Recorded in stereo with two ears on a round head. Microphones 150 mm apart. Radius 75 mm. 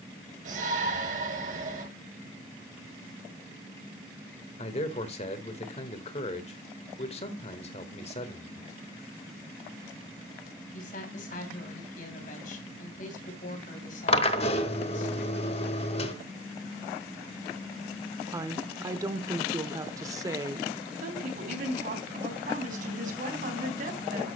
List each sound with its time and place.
0.5 s a shout: 55° right (ahead or behind), 6.5 m
4.6 s a man speaking: 40° left (ahead or behind), 1.7 m
10.7 s a woman speaking: 55° left (ahead or behind), 3 m
14.1 s a drill: 40° left (ahead or behind), 1.1 m
18.3 s a woman speaking: 20° right (ahead or behind), 0.8 m
21.0 s a woman speaking: 55° right (ahead or behind), 3 m